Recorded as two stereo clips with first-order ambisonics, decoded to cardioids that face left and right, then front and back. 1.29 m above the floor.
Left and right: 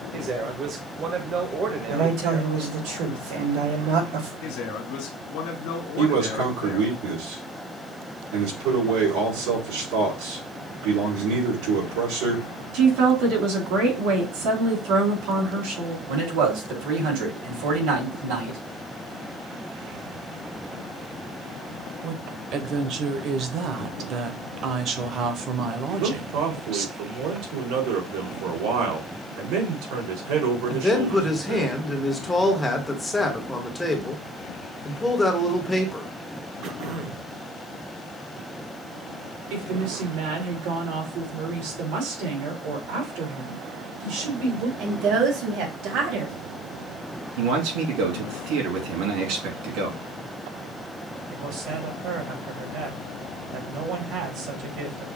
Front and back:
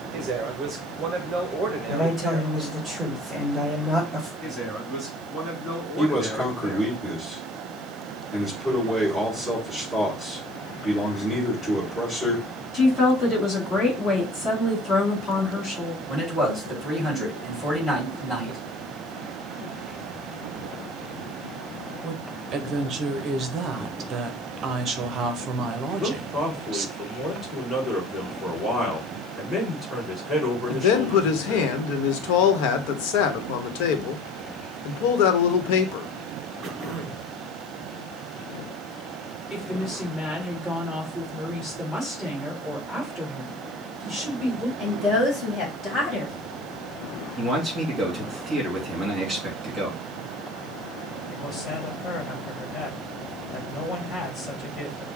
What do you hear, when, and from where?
0.1 s a man speaking: 135° right, 0.7 m
1.9 s a man speaking: 100° right, 4.5 m
4.4 s a man speaking: 95° left, 1.6 m
6.0 s a man speaking: 95° right, 4 m
12.7 s a woman speaking: 65° right, 2 m
16.1 s a man speaking: 90° right, 3.5 m
22.0 s a woman speaking: 130° right, 0.8 m
25.9 s a man speaking: 85° right, 2.5 m
30.7 s a man speaking: 10° left, 1.1 m
36.6 s throat clearing: 125° right, 0.8 m
39.5 s a woman speaking: 85° right, 2.5 m
44.8 s a woman speaking: 60° right, 1.9 m
47.4 s a man speaking: 105° right, 2.5 m
51.3 s a man speaking: 60° right, 1.8 m